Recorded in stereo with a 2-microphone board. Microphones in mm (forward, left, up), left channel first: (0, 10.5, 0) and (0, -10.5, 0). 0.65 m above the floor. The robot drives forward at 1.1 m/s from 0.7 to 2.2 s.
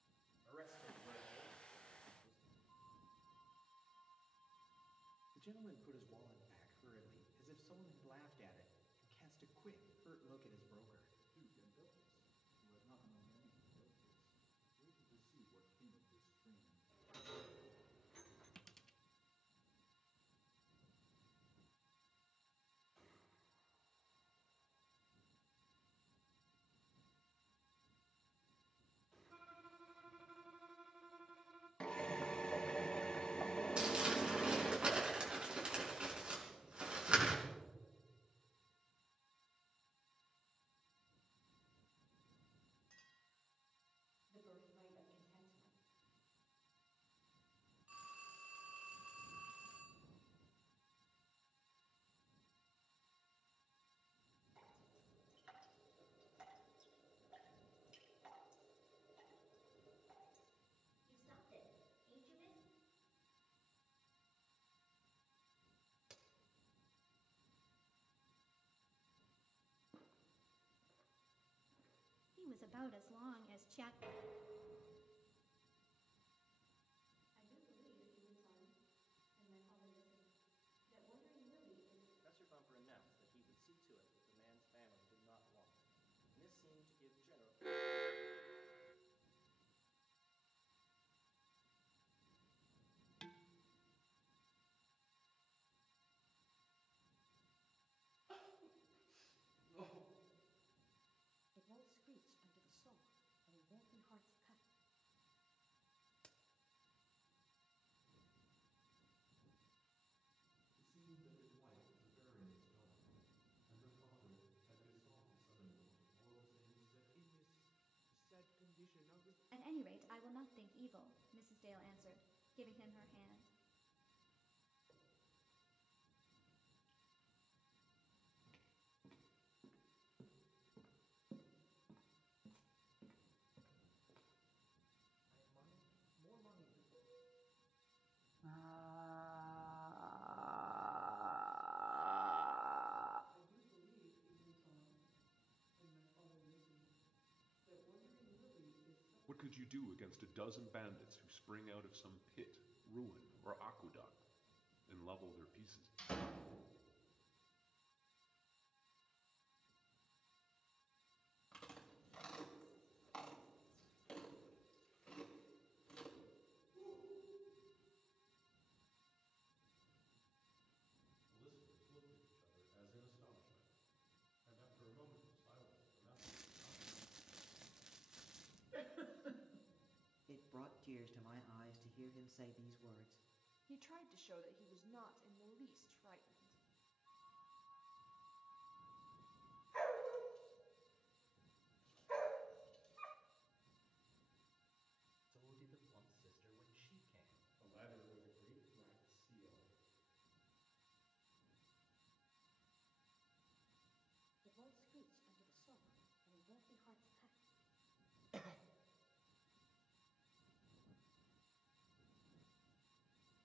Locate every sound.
0.5 s a man speaking: 20° right (ahead or behind), 3.5 m; by 2.4 s 35° right (ahead or behind), 2 m
2.7 s a flute: 75° left (ahead or behind), 2 m
5.3 s a man speaking: 10° left (ahead or behind), 2 m
11.2 s a man speaking: 30° left (ahead or behind), 1.9 m
16.9 s a bell: 5° left (ahead or behind), 10 m
18.6 s a dropped coin: 10° left (ahead or behind), 0.7 m
22.9 s a gunshot: 15° left (ahead or behind), 7.5 m
29.3 s a violin: 30° right (ahead or behind), 1.2 m
31.8 s a drill: 55° left (ahead or behind), 1.5 m
33.8 s crumpling: 55° right (ahead or behind), 4 m
42.9 s a clink: 45° left (ahead or behind), 1.9 m
44.3 s a woman speaking: 35° right (ahead or behind), 8 m
47.9 s a phone ringing: 70° right (ahead or behind), 5 m
54.5 s dripping: 55° right (ahead or behind), 5 m
61.1 s a woman speaking: 55° right (ahead or behind), 8 m
66.1 s a crack: 30° right (ahead or behind), 1.9 m
69.9 s footsteps: 70° right (ahead or behind), 1.6 m; by 72.0 s 80° right, 3.5 m
72.4 s a woman speaking: 25° right (ahead or behind), 0.9 m
74.0 s dishes clattering: 75° right (ahead or behind), 4.5 m
77.3 s a woman speaking: 70° right (ahead or behind), 6.5 m
82.2 s a man speaking: 45° left (ahead or behind), 1.8 m
87.6 s an alarm: 25° left (ahead or behind), 0.6 m
93.2 s dishes clattering: 30° left (ahead or behind), 0.8 m
98.3 s crying: 5° left (ahead or behind), 9 m
101.5 s a woman speaking: 20° right (ahead or behind), 1.4 m
106.2 s a crack: 55° left (ahead or behind), 0.9 m
110.8 s a man speaking: 15° right (ahead or behind), 9 m
117.2 s a woman speaking: 20° right (ahead or behind), 1.5 m
119.5 s a woman speaking: 25° right (ahead or behind), 1.0 m
124.9 s a finger snap: 25° left (ahead or behind), 7 m
128.5 s footsteps: 5° right (ahead or behind), 3.5 m; by 134.3 s 55° right (ahead or behind), 3 m
135.3 s a man speaking: 45° right (ahead or behind), 2 m
136.9 s a piano: 50° right (ahead or behind), 4.5 m
138.4 s frying: 80° right, 0.6 m
143.3 s a woman speaking: 65° right (ahead or behind), 7 m
149.3 s a man speaking: 50° right (ahead or behind), 0.9 m
156.0 s a door slam: 60° left (ahead or behind), 1.7 m
161.5 s chewing: 45° left (ahead or behind), 3.5 m
166.7 s a shout: 5° left (ahead or behind), 8.5 m
171.3 s a man speaking: 35° right (ahead or behind), 7 m
176.2 s crumpling: 20° right (ahead or behind), 0.6 m
178.7 s a giggle: 70° right (ahead or behind), 2 m
180.3 s a man speaking: 10° right (ahead or behind), 1.0 m
183.7 s a woman speaking: 20° right (ahead or behind), 0.9 m
187.1 s a flute: 60° right (ahead or behind), 6.5 m
189.7 s a dog barking: 30° left (ahead or behind), 0.9 m
195.3 s a man speaking: 70° right (ahead or behind), 1.9 m
197.6 s a man speaking: 35° right (ahead or behind), 6.5 m
204.4 s a woman speaking: 65° left (ahead or behind), 1.9 m
208.3 s a cough: 15° right (ahead or behind), 0.6 m